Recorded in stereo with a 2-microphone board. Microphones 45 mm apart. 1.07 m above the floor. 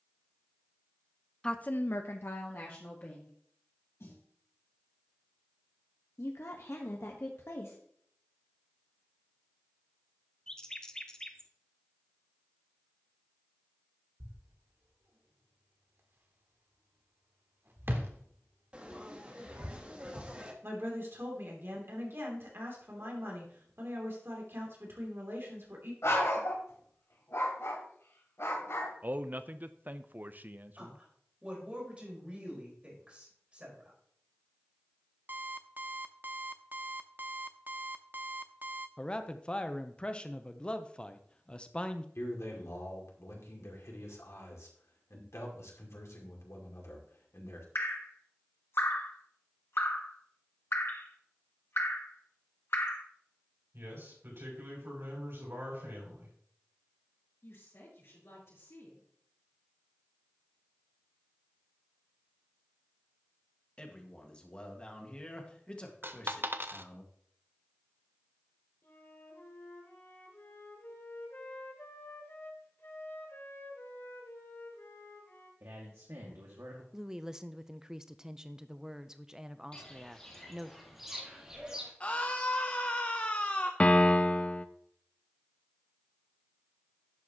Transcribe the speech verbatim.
Hudson Mercantile National Bank. You got Hannah that good place. My brothers told me again and again to ask for my money, but I always thought accounts between relations were equal. Oh, nothing to thank for, she answered. Ah, what Warburton really thinks, et cetera. A rapid-fire impression of a glove fight, a spine... Here they lolled, blinking their hideous eyes, and doubtless conversing with one another in their... Yes, particularly for members of our family. You said you should like to see it. Everyone is well down here. It's a cursed town. And spin was vertical. Louis listened with increased attention to the words which Anne of Austria noted.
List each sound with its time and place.
1.4 s a woman speaking: 20° left (ahead or behind), 0.9 m; by 3.3 s 50° left (ahead or behind), 2.5 m
4.0 s a snare drum: 70° left (ahead or behind), 2.5 m
6.2 s a woman speaking: 70° left (ahead or behind), 1.2 m
10.5 s a bird: 15° left (ahead or behind), 0.7 m
14.2 s a thud: 55° right (ahead or behind), 1.2 m
18.7 s frying: 25° right (ahead or behind), 1.1 m
20.6 s a woman speaking: 60° right (ahead or behind), 3 m
26.0 s a dog barking: 70° left (ahead or behind), 1.8 m
29.0 s a man speaking: 40° right (ahead or behind), 0.5 m
30.8 s a woman speaking: 25° right (ahead or behind), 4.5 m
35.3 s an alarm clock: 45° right (ahead or behind), 0.6 m
39.0 s a man speaking: 25° left (ahead or behind), 0.6 m
42.1 s a man speaking: 90° left, 2.5 m
47.8 s dripping: 60° left (ahead or behind), 1.2 m
53.7 s a man speaking: 65° right (ahead or behind), 6.5 m
57.4 s a woman speaking: 75° left (ahead or behind), 3.5 m
63.8 s a man speaking: 25° left (ahead or behind), 1.6 m
66.0 s a dropped coin: 55° right (ahead or behind), 0.5 m
68.8 s a flute: 55° left (ahead or behind), 2.0 m
75.6 s a man speaking: 80° right, 1.9 m
76.9 s a woman speaking: 10° right (ahead or behind), 0.5 m
79.7 s footsteps: 20° left (ahead or behind), 1.7 m; by 81.9 s 20° right (ahead or behind), 2 m
82.0 s a scream: 30° left (ahead or behind), 0.6 m
83.8 s a piano: 30° left (ahead or behind), 0.5 m